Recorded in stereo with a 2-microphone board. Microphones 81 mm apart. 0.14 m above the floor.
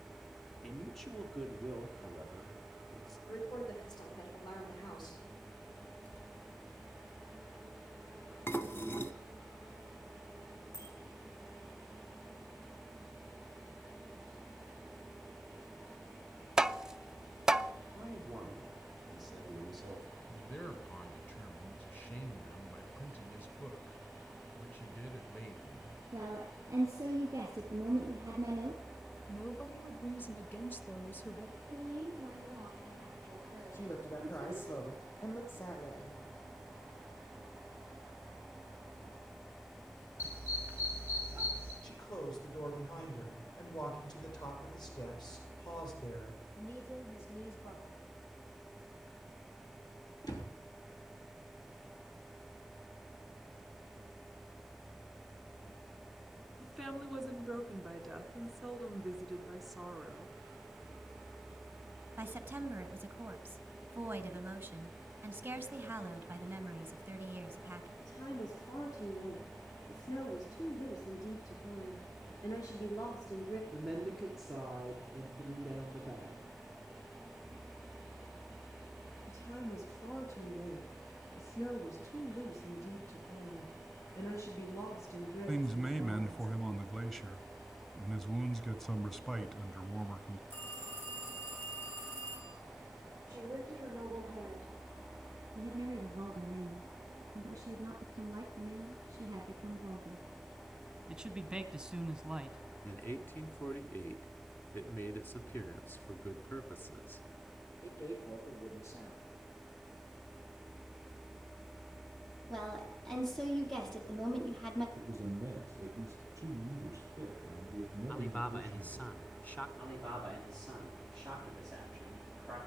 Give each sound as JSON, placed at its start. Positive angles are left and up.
{"t": 0.6, "sound": "a man speaking", "side_deg": 5, "distance_m": 3.5}
{"t": 3.3, "sound": "a woman speaking", "side_deg": 70, "distance_m": 7.5}
{"t": 6.0, "sound": "tearing paper", "side_deg": 20, "distance_m": 3.0}
{"t": 8.5, "sound": "dishes clattering", "side_deg": 30, "distance_m": 0.9}
{"t": 10.7, "sound": "a bicycle bell", "side_deg": 60, "distance_m": 9.0}
{"t": 16.6, "sound": "tapping", "side_deg": -10, "distance_m": 0.5}
{"t": 17.9, "sound": "a man speaking", "side_deg": 0, "distance_m": 5.5}
{"t": 20.3, "sound": "a man speaking", "side_deg": 25, "distance_m": 1.6}
{"t": 26.1, "sound": "a woman speaking", "side_deg": -45, "distance_m": 4.5}
{"t": 29.3, "sound": "a woman speaking", "side_deg": 25, "distance_m": 1.4}
{"t": 31.7, "sound": "a woman speaking", "side_deg": -20, "distance_m": 8.5}
{"t": 33.7, "sound": "a man speaking", "side_deg": 40, "distance_m": 6.5}
{"t": 40.2, "sound": "a dog barking", "side_deg": -30, "distance_m": 4.5}
{"t": 41.8, "sound": "a man speaking", "side_deg": 65, "distance_m": 7.0}
{"t": 46.5, "sound": "a woman speaking", "side_deg": 35, "distance_m": 7.5}
{"t": 50.2, "sound": "a door slam", "side_deg": 60, "distance_m": 3.0}
{"t": 56.6, "sound": "a woman speaking", "side_deg": 0, "distance_m": 1.7}
{"t": 62.2, "sound": "a woman speaking", "side_deg": -25, "distance_m": 1.5}
{"t": 68.0, "sound": "a woman speaking", "side_deg": 55, "distance_m": 2.5}
{"t": 73.7, "sound": "a woman speaking", "side_deg": 0, "distance_m": 3.0}
{"t": 79.3, "sound": "a woman speaking", "side_deg": 40, "distance_m": 3.5}
{"t": 85.5, "sound": "a man speaking", "side_deg": 0, "distance_m": 1.1}
{"t": 90.5, "sound": "a phone ringing", "side_deg": 30, "distance_m": 4.5}
{"t": 93.3, "sound": "a woman speaking", "side_deg": -15, "distance_m": 8.5}
{"t": 95.5, "sound": "a woman speaking", "side_deg": -40, "distance_m": 2.0}
{"t": 101.1, "sound": "a man speaking", "side_deg": -10, "distance_m": 1.1}
{"t": 102.8, "sound": "a man speaking", "side_deg": 25, "distance_m": 1.3}
{"t": 107.8, "sound": "a man speaking", "side_deg": 40, "distance_m": 7.0}
{"t": 112.5, "sound": "a woman speaking", "side_deg": 5, "distance_m": 6.0}
{"t": 115.0, "sound": "a man speaking", "side_deg": -40, "distance_m": 8.5}
{"t": 118.1, "sound": "a man speaking", "side_deg": 20, "distance_m": 1.1}
{"t": 119.8, "sound": "a man speaking", "side_deg": 5, "distance_m": 10.0}